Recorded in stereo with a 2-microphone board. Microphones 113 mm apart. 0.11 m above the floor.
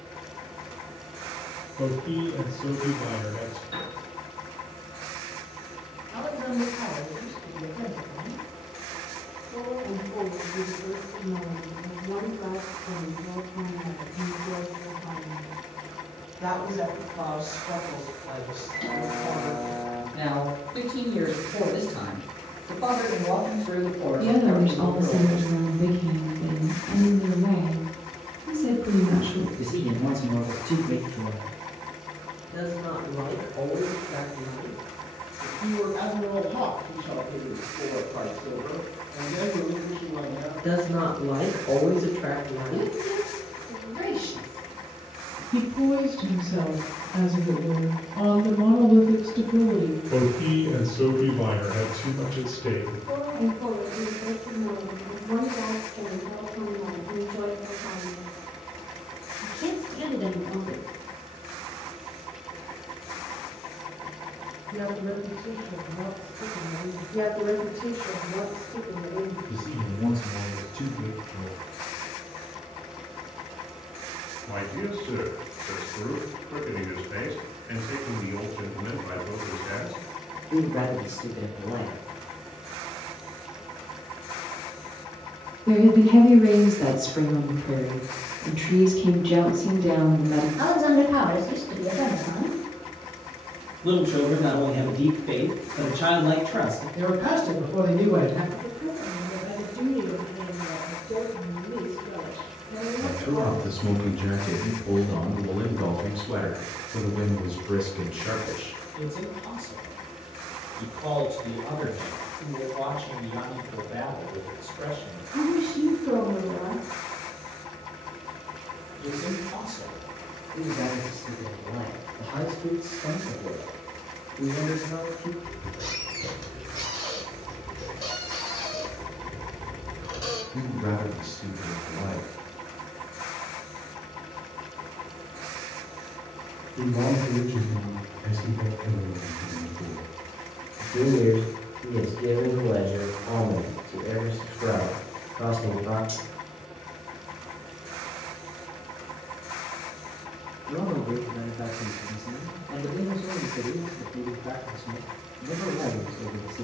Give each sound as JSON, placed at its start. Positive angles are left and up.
{"t": 1.8, "sound": "a man speaking", "side_deg": 10, "distance_m": 1.8}
{"t": 3.7, "sound": "a piano", "side_deg": -45, "distance_m": 1.6}
{"t": 6.1, "sound": "a woman speaking", "side_deg": 10, "distance_m": 1.1}
{"t": 9.5, "sound": "a woman speaking", "side_deg": 5, "distance_m": 1.5}
{"t": 16.4, "sound": "a woman speaking", "side_deg": -10, "distance_m": 1.4}
{"t": 18.7, "sound": "a microwave", "side_deg": 0, "distance_m": 0.9}
{"t": 20.1, "sound": "a man speaking", "side_deg": -40, "distance_m": 1.8}
{"t": 24.2, "sound": "a woman speaking", "side_deg": -15, "distance_m": 1.0}
{"t": 29.6, "sound": "a man speaking", "side_deg": -30, "distance_m": 1.4}
{"t": 32.5, "sound": "a woman speaking", "side_deg": 10, "distance_m": 1.5}
{"t": 35.4, "sound": "a man speaking", "side_deg": -25, "distance_m": 1.4}
{"t": 40.6, "sound": "a woman speaking", "side_deg": -20, "distance_m": 1.2}
{"t": 42.7, "sound": "a woman speaking", "side_deg": -50, "distance_m": 1.9}
{"t": 45.5, "sound": "a woman speaking", "side_deg": -45, "distance_m": 2.0}
{"t": 50.1, "sound": "a man speaking", "side_deg": 0, "distance_m": 1.5}
{"t": 53.1, "sound": "a woman speaking", "side_deg": -45, "distance_m": 1.9}
{"t": 59.4, "sound": "a woman speaking", "side_deg": 10, "distance_m": 1.1}
{"t": 64.7, "sound": "a woman speaking", "side_deg": 20, "distance_m": 1.3}
{"t": 67.1, "sound": "a woman speaking", "side_deg": 15, "distance_m": 1.6}
{"t": 69.5, "sound": "a man speaking", "side_deg": 10, "distance_m": 1.8}
{"t": 74.5, "sound": "a man speaking", "side_deg": -15, "distance_m": 1.4}
{"t": 80.5, "sound": "a man speaking", "side_deg": -30, "distance_m": 1.9}
{"t": 85.7, "sound": "a woman speaking", "side_deg": -5, "distance_m": 1.3}
{"t": 90.6, "sound": "a woman speaking", "side_deg": -30, "distance_m": 1.2}
{"t": 93.8, "sound": "a man speaking", "side_deg": -25, "distance_m": 1.2}
{"t": 97.0, "sound": "a man speaking", "side_deg": -25, "distance_m": 1.6}
{"t": 98.5, "sound": "a woman speaking", "side_deg": -35, "distance_m": 1.5}
{"t": 103.0, "sound": "a man speaking", "side_deg": -10, "distance_m": 1.1}
{"t": 109.0, "sound": "a man speaking", "side_deg": -25, "distance_m": 1.4}
{"t": 115.3, "sound": "a woman speaking", "side_deg": -40, "distance_m": 1.3}
{"t": 119.0, "sound": "a man speaking", "side_deg": -5, "distance_m": 1.9}
{"t": 120.5, "sound": "a man speaking", "side_deg": -45, "distance_m": 1.8}
{"t": 122.2, "sound": "a man speaking", "side_deg": -10, "distance_m": 1.2}
{"t": 125.4, "sound": "a squeak", "side_deg": 35, "distance_m": 0.8}
{"t": 130.5, "sound": "a man speaking", "side_deg": -5, "distance_m": 1.6}
{"t": 136.8, "sound": "a man speaking", "side_deg": -20, "distance_m": 1.1}
{"t": 140.8, "sound": "a man speaking", "side_deg": -20, "distance_m": 1.1}
{"t": 146.1, "sound": "cutlery clinking", "side_deg": -55, "distance_m": 1.9}
{"t": 150.7, "sound": "a man speaking", "side_deg": -35, "distance_m": 1.5}